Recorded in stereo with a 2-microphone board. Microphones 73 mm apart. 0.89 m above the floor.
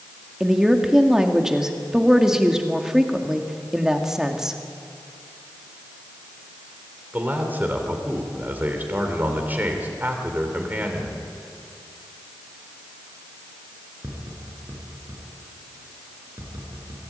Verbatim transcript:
In the European languages the word is used more frequently in that sense. The lad set up a hoop as they started on the chase after their companion.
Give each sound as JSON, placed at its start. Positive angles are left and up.
{"t": 0.4, "sound": "a woman speaking", "side_deg": -10, "distance_m": 2.0}
{"t": 7.1, "sound": "a man speaking", "side_deg": -25, "distance_m": 3.5}
{"t": 14.0, "sound": "tapping", "side_deg": -50, "distance_m": 6.0}